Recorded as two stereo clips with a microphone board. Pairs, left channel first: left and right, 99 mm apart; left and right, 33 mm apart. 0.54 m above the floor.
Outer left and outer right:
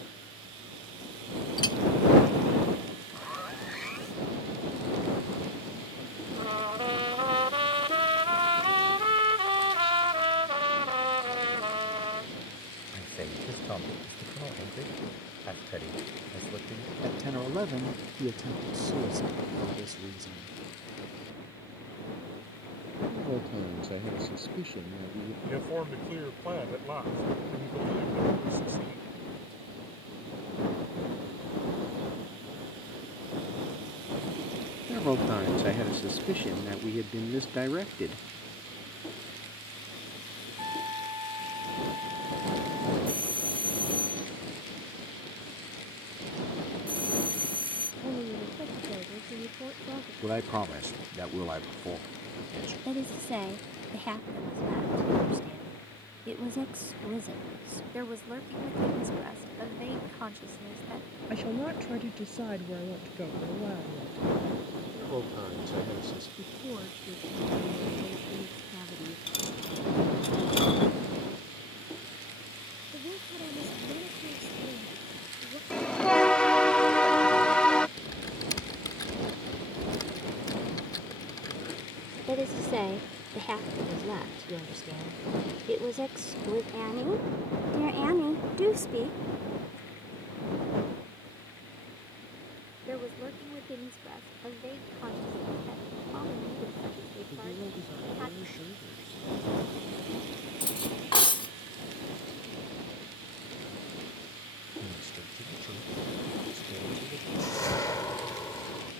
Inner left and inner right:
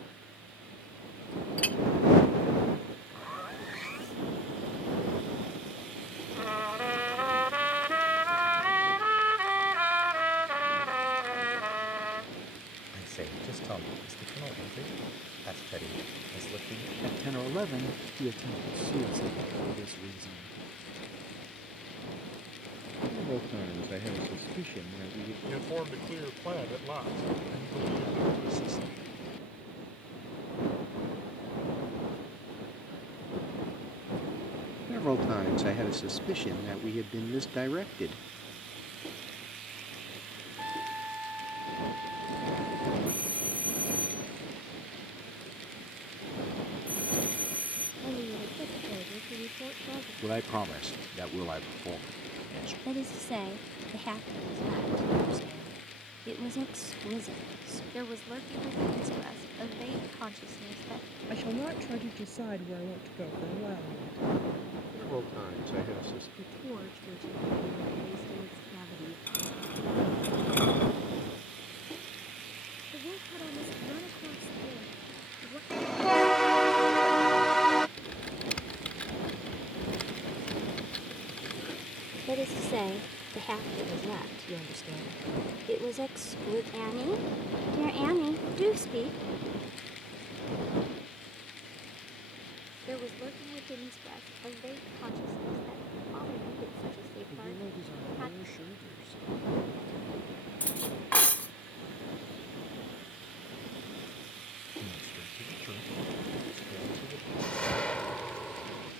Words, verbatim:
Just tell me, is the Colonel angry? Asked Teddy, as looking. At ten or eleven, he attempted suicide for this reason. Several times I had a suspicion that we would... He had formed a clear plan at last, and he believed that we would succeed. Several times I had a suspicion that we had been misdirected. Will I promise that will I perform? Answer. That is to say, the happening was that, you understand. It was exquisite. There was lurking within his breast a vague consciousness that... I shall not try to decide where I want to go for a while yet. Several times I had a suspicion. The torch was in its cavity. The wolf had almost run across the earth. That is to say, the half of it was left, you understand. It was exquisite. Annie? Dear Annie, do speak. There was lurking within his breast a vague consciousness that Father needed such a safeguard. The world is on your shoulders.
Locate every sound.
1.6 s a clink: 50° left (ahead or behind)
3.1 s a zipper: 5° left (ahead or behind)
6.3 s a trumpet: 70° right (ahead or behind)
12.9 s a man speaking: 20° left (ahead or behind)
17.0 s a man speaking: 40° right (ahead or behind)
23.1 s a man speaking: 65° right (ahead or behind)
25.4 s a man speaking: 20° right (ahead or behind)
34.9 s a man speaking: 15° right (ahead or behind)
40.6 s a trumpet: 50° right (ahead or behind)
43.1 s a doorbell: 60° right (ahead or behind)
48.0 s a woman speaking: 30° right (ahead or behind)
50.2 s a man speaking: 25° right (ahead or behind)
52.9 s a woman speaking: 15° right (ahead or behind)
57.9 s a woman speaking: 20° right (ahead or behind)
61.3 s a woman speaking: 10° right (ahead or behind)
64.9 s a man speaking: 50° right (ahead or behind)
66.4 s a woman speaking: 20° right (ahead or behind)
69.3 s a dropped coin: 80° left
72.9 s a woman speaking: 80° right
75.7 s a bell: 10° left (ahead or behind)
78.0 s typing on a keyboard: 40° left (ahead or behind)
82.3 s a woman speaking: 10° right (ahead or behind)
86.7 s a woman speaking: 25° right (ahead or behind)
92.9 s a woman speaking: 15° right (ahead or behind)
97.3 s a man speaking: 5° left (ahead or behind)
100.6 s cutlery clinking: 55° left (ahead or behind)
104.8 s a man speaking: 70° right (ahead or behind)
107.4 s a whoosh: 35° left (ahead or behind)